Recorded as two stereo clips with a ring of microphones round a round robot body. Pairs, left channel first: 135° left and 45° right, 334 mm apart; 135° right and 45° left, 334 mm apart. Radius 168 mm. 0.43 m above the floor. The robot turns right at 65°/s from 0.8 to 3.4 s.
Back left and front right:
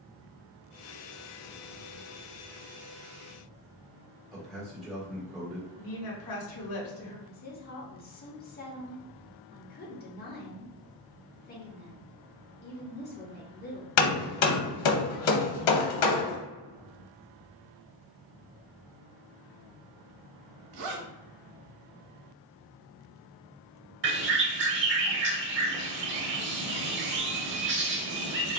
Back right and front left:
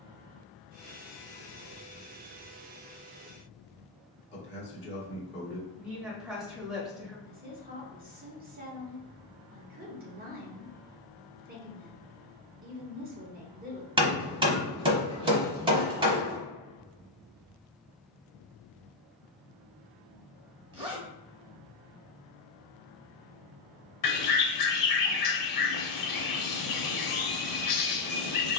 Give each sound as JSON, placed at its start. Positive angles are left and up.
{"t": 4.3, "sound": "a man speaking", "azimuth_deg": -135, "distance_m": 1.4}
{"t": 5.8, "sound": "a woman speaking", "azimuth_deg": 135, "distance_m": 1.5}
{"t": 7.3, "sound": "a woman speaking", "azimuth_deg": 90, "distance_m": 1.0}
{"t": 14.0, "sound": "hammering", "azimuth_deg": 120, "distance_m": 0.9}
{"t": 20.7, "sound": "a zipper", "azimuth_deg": -30, "distance_m": 0.8}
{"t": 24.0, "sound": "a bird", "azimuth_deg": -105, "distance_m": 0.8}